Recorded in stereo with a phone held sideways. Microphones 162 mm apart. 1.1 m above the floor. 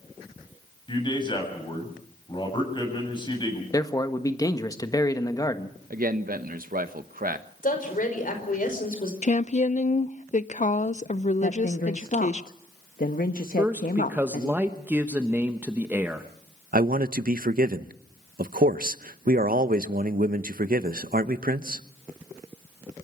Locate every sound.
0.9 s a man speaking: 30° left (ahead or behind), 8 m
3.7 s a man speaking: 25° left (ahead or behind), 1.4 m
5.9 s a man speaking: 65° right (ahead or behind), 1.2 m
7.6 s a woman speaking: 60° left (ahead or behind), 5 m
9.2 s a woman speaking: 50° left (ahead or behind), 0.6 m
11.4 s a woman speaking: 65° left (ahead or behind), 1.1 m
13.6 s a man speaking: 10° right (ahead or behind), 1.0 m
16.7 s a man speaking: 65° right (ahead or behind), 0.8 m